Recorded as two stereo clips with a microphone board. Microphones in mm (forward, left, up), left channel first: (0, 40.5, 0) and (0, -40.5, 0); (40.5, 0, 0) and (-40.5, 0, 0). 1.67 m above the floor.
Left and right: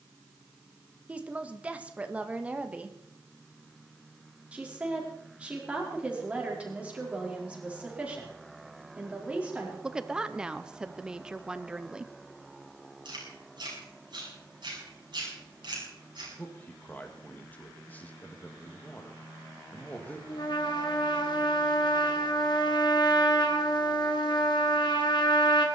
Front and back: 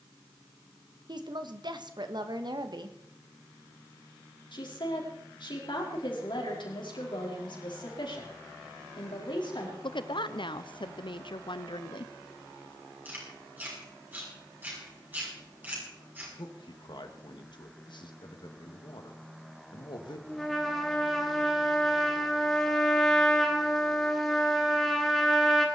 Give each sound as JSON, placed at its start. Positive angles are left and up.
{"t": 1.1, "sound": "a woman speaking", "azimuth_deg": -160, "distance_m": 1.5}
{"t": 4.5, "sound": "a woman speaking", "azimuth_deg": -15, "distance_m": 5.0}
{"t": 9.8, "sound": "a woman speaking", "azimuth_deg": -10, "distance_m": 0.9}
{"t": 13.1, "sound": "chewing", "azimuth_deg": -115, "distance_m": 6.0}
{"t": 16.4, "sound": "a man speaking", "azimuth_deg": 20, "distance_m": 2.5}
{"t": 20.3, "sound": "a trumpet", "azimuth_deg": 90, "distance_m": 2.5}